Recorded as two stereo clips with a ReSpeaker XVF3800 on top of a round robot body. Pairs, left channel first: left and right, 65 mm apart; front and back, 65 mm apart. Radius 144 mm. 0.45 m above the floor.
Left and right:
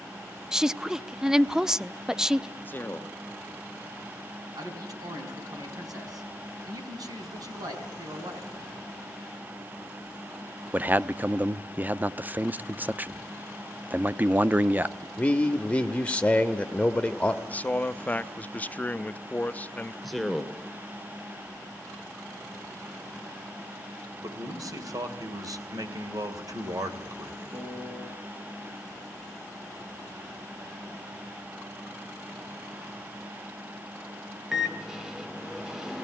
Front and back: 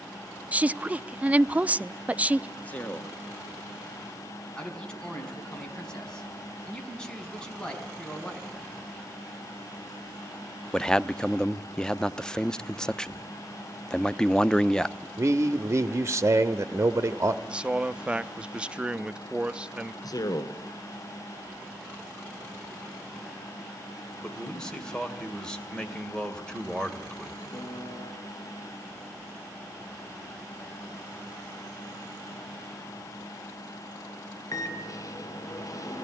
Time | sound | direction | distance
0.5 | a woman speaking | 155° right | 0.7 m
2.6 | a man speaking | 55° left | 1.7 m
4.6 | a man speaking | 75° right | 4 m
10.7 | a man speaking | 65° right | 0.8 m
15.2 | a man speaking | 155° left | 1.1 m
17.5 | a man speaking | 125° left | 0.8 m
20.0 | a man speaking | straight ahead | 1.8 m
24.2 | a man speaking | 75° right | 2.5 m
27.5 | a piano | 45° right | 6.5 m
34.5 | a microwave | 10° right | 1.7 m